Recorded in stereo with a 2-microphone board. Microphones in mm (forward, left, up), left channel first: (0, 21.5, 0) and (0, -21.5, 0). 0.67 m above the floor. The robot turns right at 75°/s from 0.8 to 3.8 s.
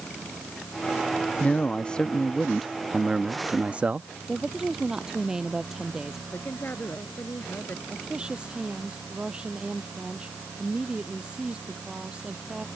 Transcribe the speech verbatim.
No, I certainly wouldn't, I murmured to myself. The visitors were not to remain above ten days. The Kidnappers openly held it. Officious hands, Russian and French, immediately seized the cross and fast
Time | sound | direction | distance
1.4 | a man speaking | 25° left (ahead or behind) | ?
4.3 | a woman speaking | 10° right (ahead or behind) | ?
6.3 | a woman speaking | 45° left (ahead or behind) | ?
7.9 | a woman speaking | 20° right (ahead or behind) | ?